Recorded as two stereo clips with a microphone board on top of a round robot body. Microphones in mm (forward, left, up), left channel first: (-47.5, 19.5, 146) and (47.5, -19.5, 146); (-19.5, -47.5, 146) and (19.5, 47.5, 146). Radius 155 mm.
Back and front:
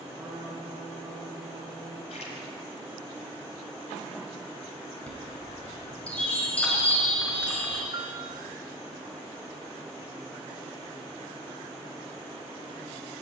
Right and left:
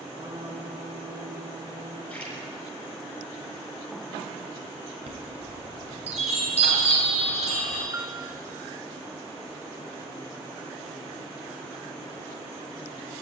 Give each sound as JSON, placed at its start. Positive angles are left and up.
{"t": 0.1, "sound": "a trumpet", "azimuth_deg": 60, "distance_m": 8.5}
{"t": 2.1, "sound": "a splash", "azimuth_deg": 170, "distance_m": 5.0}
{"t": 5.1, "sound": "a chime", "azimuth_deg": 80, "distance_m": 5.5}
{"t": 7.9, "sound": "a piano", "azimuth_deg": 10, "distance_m": 0.9}